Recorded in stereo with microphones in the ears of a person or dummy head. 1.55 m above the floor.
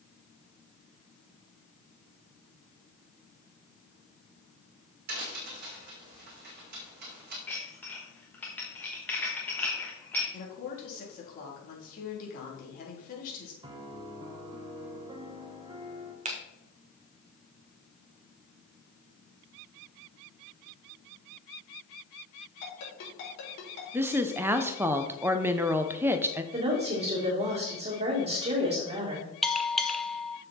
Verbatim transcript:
At a quarter to six o'clock, Monsieur de Gondi, having finished his This is asphalt or mineral pitch. The note seems to have been lost in some very mysterious manner.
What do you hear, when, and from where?
5.1 s a crack: 45° right (ahead or behind), 1.7 m
7.5 s dishes clattering: 5° left (ahead or behind), 1.0 m
10.3 s a woman speaking: 50° left (ahead or behind), 3 m
13.6 s a piano: 25° right (ahead or behind), 1.2 m
16.2 s a finger snap: 30° right (ahead or behind), 0.9 m
22.6 s a ringtone: 65° left (ahead or behind), 4 m
23.9 s a woman speaking: 10° right (ahead or behind), 0.7 m
26.5 s a woman speaking: 30° right (ahead or behind), 2.5 m
29.4 s a bell: 5° left (ahead or behind), 0.6 m